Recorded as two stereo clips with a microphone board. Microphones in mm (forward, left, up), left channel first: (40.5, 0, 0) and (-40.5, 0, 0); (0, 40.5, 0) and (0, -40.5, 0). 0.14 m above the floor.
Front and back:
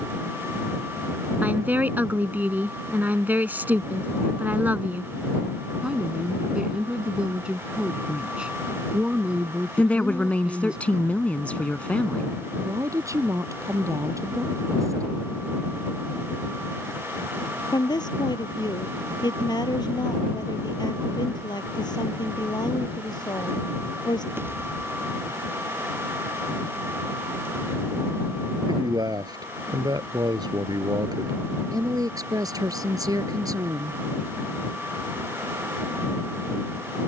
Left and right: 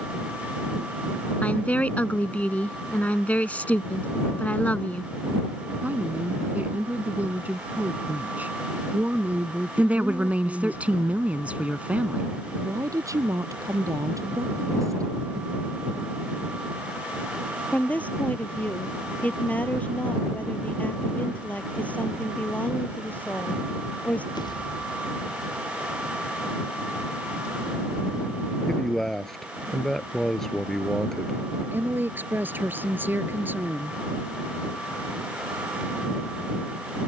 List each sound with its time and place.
1.4 s a woman speaking: 140° left
5.8 s a woman speaking: 120° right
9.8 s a woman speaking: 45° right
12.6 s a woman speaking: 135° right
17.7 s a woman speaking: 20° left
24.4 s a pop: 120° left
28.7 s a man speaking: 175° left
31.7 s a woman speaking: 150° right